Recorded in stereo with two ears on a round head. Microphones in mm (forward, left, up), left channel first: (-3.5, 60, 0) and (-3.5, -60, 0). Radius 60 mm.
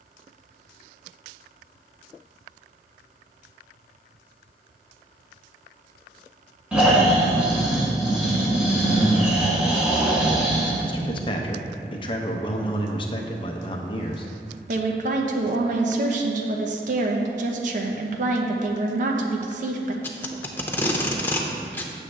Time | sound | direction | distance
6.7 | snoring | 5° right (ahead or behind) | 1.5 m
10.8 | a man speaking | 35° left (ahead or behind) | 0.7 m
14.7 | a woman speaking | 60° right (ahead or behind) | 0.8 m
20.0 | tape being pulled | 15° left (ahead or behind) | 0.6 m